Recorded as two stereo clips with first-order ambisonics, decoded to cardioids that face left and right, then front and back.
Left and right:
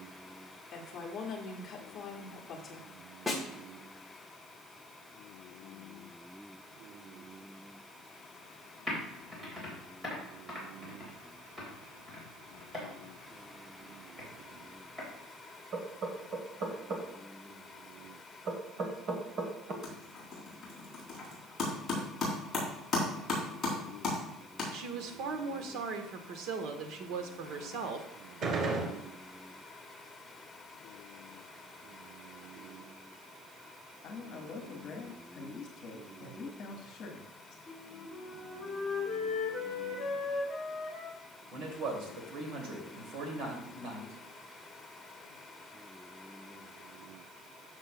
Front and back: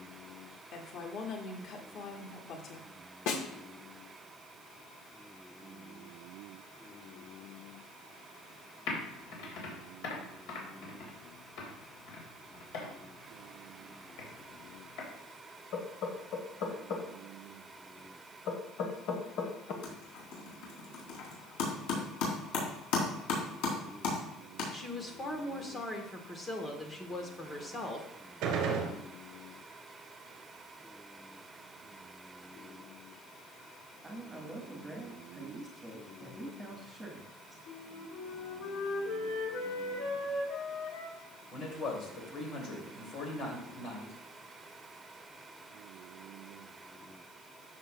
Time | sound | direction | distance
0.7 | a woman speaking | 35° left | 1.5 m
3.3 | a snare drum | 5° left | 1.4 m
8.9 | typing on a keyboard | 10° right | 3.5 m
15.7 | knocking | 35° right | 1.6 m
19.8 | typing on a keyboard | 15° left | 4 m
24.7 | a woman speaking | 75° right | 1.4 m
28.4 | a gunshot | 140° right | 2 m
34.0 | a man speaking | 100° left | 1.3 m
37.7 | a flute | straight ahead | 2.0 m
41.5 | a man speaking | 50° right | 2.5 m